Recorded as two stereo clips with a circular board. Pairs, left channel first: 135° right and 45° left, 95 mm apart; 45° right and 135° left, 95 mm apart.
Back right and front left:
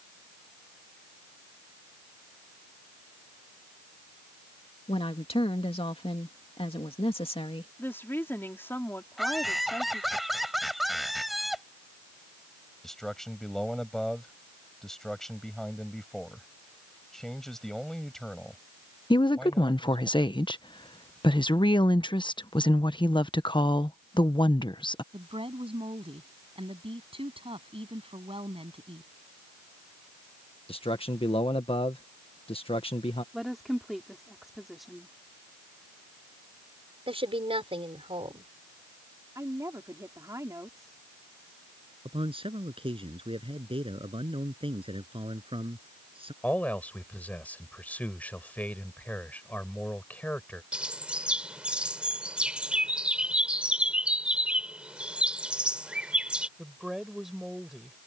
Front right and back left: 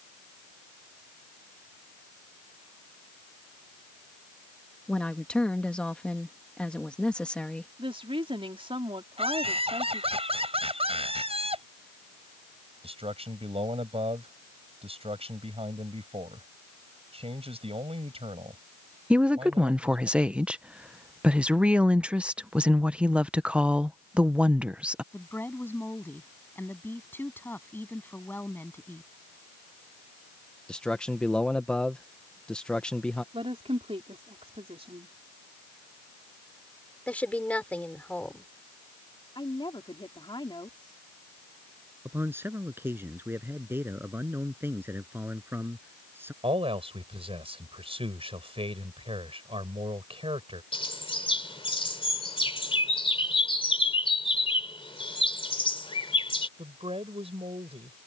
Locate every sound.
4.9 s a woman speaking: 125° right
7.8 s a woman speaking: 160° left
9.2 s laughter: 135° left
12.8 s a man speaking: 140° left
19.1 s a woman speaking: 150° right
25.1 s a woman speaking: 25° left
30.7 s a man speaking: 125° right
33.3 s a woman speaking: 135° left
37.1 s a woman speaking: 30° left
39.4 s a woman speaking: 10° right
42.0 s a man speaking: 65° left
46.4 s a man speaking: 150° left
50.7 s a bird: 35° right
56.6 s a woman speaking: 130° left